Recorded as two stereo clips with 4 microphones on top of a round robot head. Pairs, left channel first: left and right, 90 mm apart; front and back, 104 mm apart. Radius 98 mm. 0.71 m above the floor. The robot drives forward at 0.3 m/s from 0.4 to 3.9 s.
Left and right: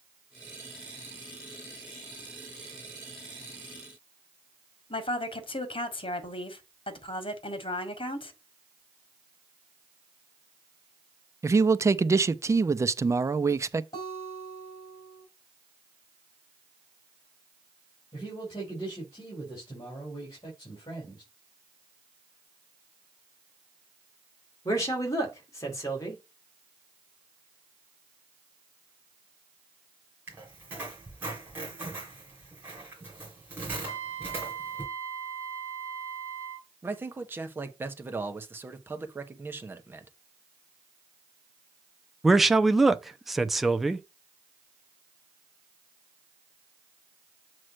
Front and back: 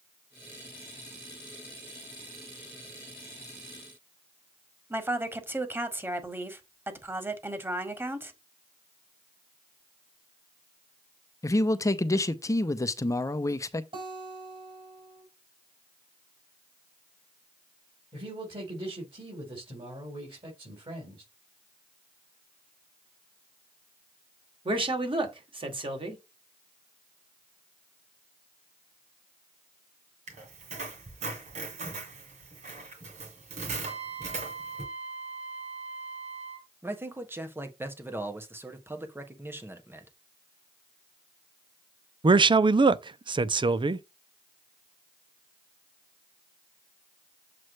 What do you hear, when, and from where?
4.9 s a woman speaking: 110° left, 1.7 m
11.4 s a man speaking: 45° right, 0.7 m
13.9 s a guitar: 145° left, 5.5 m
18.1 s a man speaking: 145° left, 4 m
24.6 s a man speaking: 150° left, 2.5 m
30.3 s a squeak: 165° right, 2 m
33.9 s a trumpet: 155° left, 5.5 m
36.8 s a man speaking: 130° right, 1.3 m
42.2 s a man speaking: 175° right, 0.6 m